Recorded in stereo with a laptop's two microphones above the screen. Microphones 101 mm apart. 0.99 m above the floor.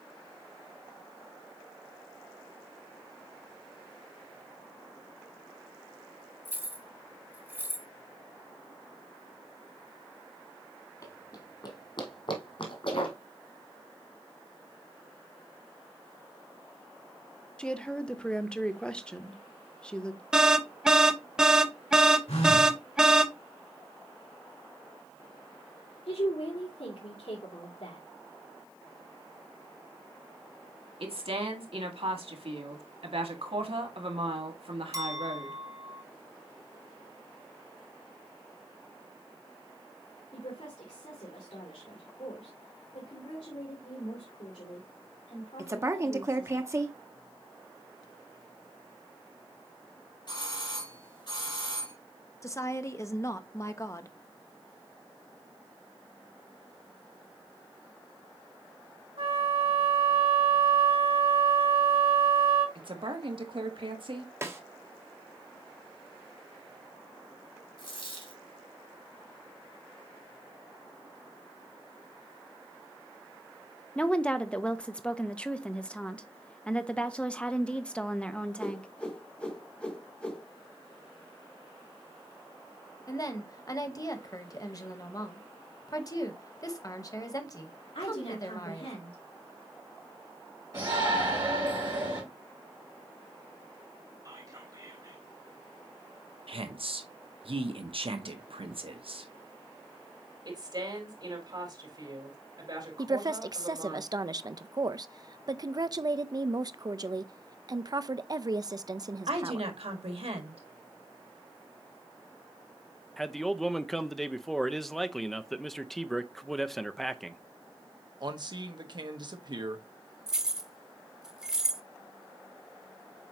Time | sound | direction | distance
6.5 | keys jangling | 20° right (ahead or behind) | 0.8 m
11.0 | running footsteps | 35° left (ahead or behind) | 1.4 m
17.6 | a woman speaking | 10° left (ahead or behind) | 0.6 m
20.3 | an alarm | 5° right (ahead or behind) | 1.0 m
22.3 | a phone buzzing | 85° left | 2.0 m
26.1 | a woman speaking | 80° left | 2.5 m
31.0 | a woman speaking | 65° right (ahead or behind) | 1.8 m
34.9 | a clink | 35° right (ahead or behind) | 4 m
40.3 | a woman speaking | 85° left | 2.5 m
45.6 | a woman speaking | 30° right (ahead or behind) | 0.7 m
50.3 | a doorbell | 50° left (ahead or behind) | 5 m
52.4 | a woman speaking | 30° left (ahead or behind) | 0.7 m
59.2 | a flute | 65° right (ahead or behind) | 3 m
62.8 | a woman speaking | 55° right (ahead or behind) | 1.5 m
64.4 | a snare drum | 25° right (ahead or behind) | 1.2 m
67.8 | a dropped coin | 50° left (ahead or behind) | 2.5 m
74.0 | a woman speaking | 10° left (ahead or behind) | 1.0 m
78.6 | a whoosh | 10° left (ahead or behind) | 3 m
83.1 | a woman speaking | 35° left (ahead or behind) | 1.0 m
88.0 | a woman speaking | 75° left (ahead or behind) | 2.5 m
90.7 | a shout | 40° right (ahead or behind) | 2.5 m
94.2 | whispering | 35° right (ahead or behind) | 4 m
96.5 | a woman speaking | 60° right (ahead or behind) | 0.8 m
100.5 | a woman speaking | 40° right (ahead or behind) | 4 m
103.0 | a woman speaking | 40° right (ahead or behind) | 0.6 m
109.3 | a woman speaking | 70° right (ahead or behind) | 1.6 m
113.2 | a man speaking | 5° left (ahead or behind) | 0.7 m
118.2 | a man speaking | 45° right (ahead or behind) | 1.2 m
120.3 | keys jangling | 5° right (ahead or behind) | 0.6 m